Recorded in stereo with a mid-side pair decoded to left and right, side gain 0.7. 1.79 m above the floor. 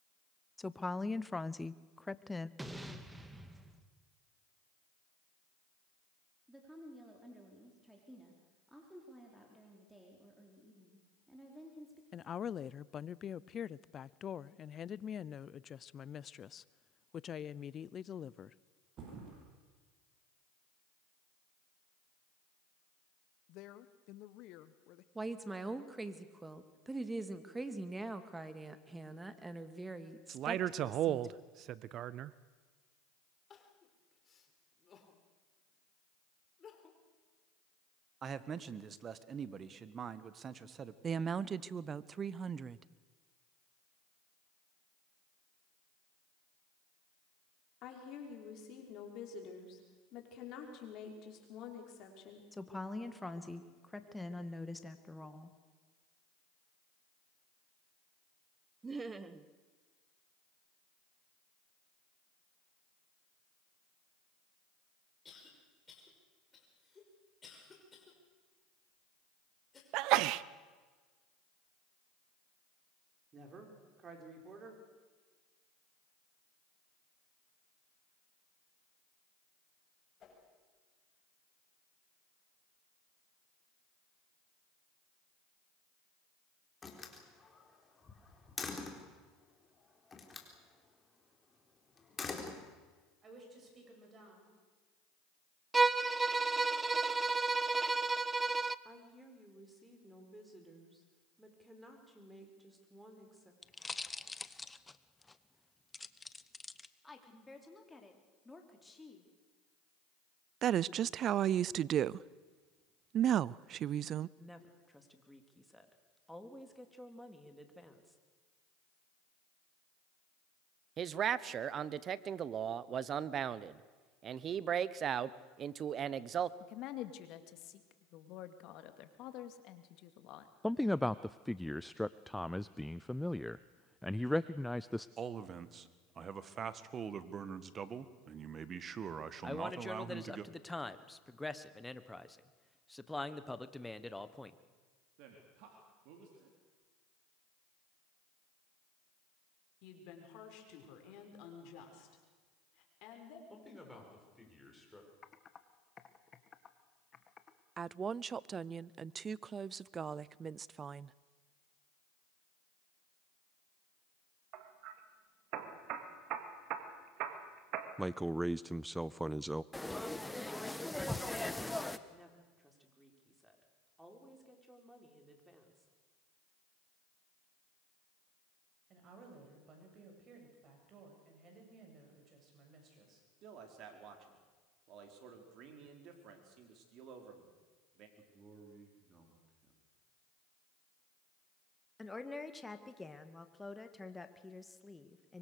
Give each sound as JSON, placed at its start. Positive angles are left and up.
{"t": 0.6, "sound": "a woman speaking", "azimuth_deg": 10, "distance_m": 0.9}
{"t": 2.6, "sound": "an explosion", "azimuth_deg": -10, "distance_m": 2.0}
{"t": 6.5, "sound": "a woman speaking", "azimuth_deg": -5, "distance_m": 4.0}
{"t": 12.1, "sound": "a woman speaking", "azimuth_deg": 35, "distance_m": 0.7}
{"t": 19.0, "sound": "a thud", "azimuth_deg": -45, "distance_m": 8.0}
{"t": 23.5, "sound": "a woman speaking", "azimuth_deg": 60, "distance_m": 1.2}
{"t": 25.1, "sound": "a woman speaking", "azimuth_deg": -15, "distance_m": 2.0}
{"t": 30.3, "sound": "a man speaking", "azimuth_deg": -50, "distance_m": 0.7}
{"t": 33.5, "sound": "crying", "azimuth_deg": 30, "distance_m": 3.5}
{"t": 38.2, "sound": "a man speaking", "azimuth_deg": -35, "distance_m": 1.5}
{"t": 41.0, "sound": "a woman speaking", "azimuth_deg": -30, "distance_m": 0.9}
{"t": 47.8, "sound": "a woman speaking", "azimuth_deg": 55, "distance_m": 5.5}
{"t": 52.5, "sound": "a woman speaking", "azimuth_deg": 5, "distance_m": 2.0}
{"t": 58.8, "sound": "laughter", "azimuth_deg": -25, "distance_m": 1.5}
{"t": 65.2, "sound": "a cough", "azimuth_deg": 25, "distance_m": 5.5}
{"t": 69.9, "sound": "a sneeze", "azimuth_deg": -65, "distance_m": 0.9}
{"t": 73.3, "sound": "a man speaking", "azimuth_deg": -35, "distance_m": 5.5}
{"t": 80.2, "sound": "a whoosh", "azimuth_deg": 40, "distance_m": 8.5}
{"t": 86.8, "sound": "a door slam", "azimuth_deg": 20, "distance_m": 4.0}
{"t": 93.2, "sound": "a woman speaking", "azimuth_deg": -30, "distance_m": 9.5}
{"t": 95.7, "sound": "a violin", "azimuth_deg": -20, "distance_m": 0.6}
{"t": 98.8, "sound": "a woman speaking", "azimuth_deg": -10, "distance_m": 4.5}
{"t": 103.6, "sound": "a pop", "azimuth_deg": 10, "distance_m": 1.0}
{"t": 107.0, "sound": "a woman speaking", "azimuth_deg": 10, "distance_m": 4.0}
{"t": 110.6, "sound": "a woman speaking", "azimuth_deg": -45, "distance_m": 0.5}
{"t": 114.4, "sound": "a woman speaking", "azimuth_deg": 0, "distance_m": 3.0}
{"t": 121.0, "sound": "a man speaking", "azimuth_deg": -40, "distance_m": 1.1}
{"t": 126.6, "sound": "a woman speaking", "azimuth_deg": 60, "distance_m": 2.5}
{"t": 130.6, "sound": "a man speaking", "azimuth_deg": 0, "distance_m": 0.5}
{"t": 135.2, "sound": "a man speaking", "azimuth_deg": -35, "distance_m": 1.6}
{"t": 139.4, "sound": "a man speaking", "azimuth_deg": 5, "distance_m": 1.5}
{"t": 145.2, "sound": "a man speaking", "azimuth_deg": -65, "distance_m": 4.0}
{"t": 149.8, "sound": "a woman speaking", "azimuth_deg": 65, "distance_m": 6.0}
{"t": 153.5, "sound": "a man speaking", "azimuth_deg": 5, "distance_m": 7.5}
{"t": 155.2, "sound": "typing on a keyboard", "azimuth_deg": 30, "distance_m": 1.8}
{"t": 157.8, "sound": "a woman speaking", "azimuth_deg": -30, "distance_m": 0.6}
{"t": 164.5, "sound": "hammering", "azimuth_deg": -60, "distance_m": 2.5}
{"t": 168.0, "sound": "a man speaking", "azimuth_deg": -10, "distance_m": 0.5}
{"t": 169.7, "sound": "frying", "azimuth_deg": 5, "distance_m": 1.4}
{"t": 172.1, "sound": "a woman speaking", "azimuth_deg": -5, "distance_m": 5.0}
{"t": 178.9, "sound": "a woman speaking", "azimuth_deg": -40, "distance_m": 7.5}
{"t": 183.4, "sound": "a man speaking", "azimuth_deg": -55, "distance_m": 4.5}
{"t": 188.2, "sound": "a man speaking", "azimuth_deg": -25, "distance_m": 4.5}
{"t": 192.0, "sound": "a woman speaking", "azimuth_deg": 10, "distance_m": 1.9}